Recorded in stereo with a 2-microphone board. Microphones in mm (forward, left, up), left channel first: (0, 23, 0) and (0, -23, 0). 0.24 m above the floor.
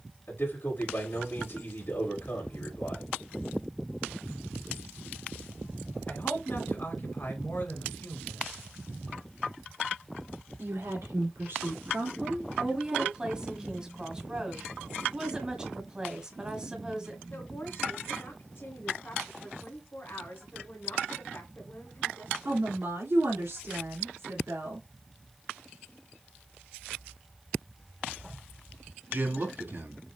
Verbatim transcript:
A difficulty by no means easy to overcome, he replied. I hope not to occupy more than a few minutes. You had him pursued promptly? Well, we had a place in King's Cross Road. It wasn't much of a place, but I suppose it... The horses could not continue this practice for twenty-four hours if it were not for the fact that we're in congestion. Oh, Mamma, you understand, said Belle. Jim looked at him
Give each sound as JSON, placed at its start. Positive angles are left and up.
{"t": 0.3, "sound": "a man speaking", "side_deg": 55, "distance_m": 2.5}
{"t": 6.1, "sound": "a man speaking", "side_deg": 55, "distance_m": 2.5}
{"t": 10.6, "sound": "a woman speaking", "side_deg": -70, "distance_m": 2.5}
{"t": 12.6, "sound": "a woman speaking", "side_deg": -15, "distance_m": 1.5}
{"t": 17.3, "sound": "a woman speaking", "side_deg": 50, "distance_m": 2.5}
{"t": 22.4, "sound": "a woman speaking", "side_deg": -70, "distance_m": 2.5}
{"t": 29.1, "sound": "a man speaking", "side_deg": -55, "distance_m": 2.0}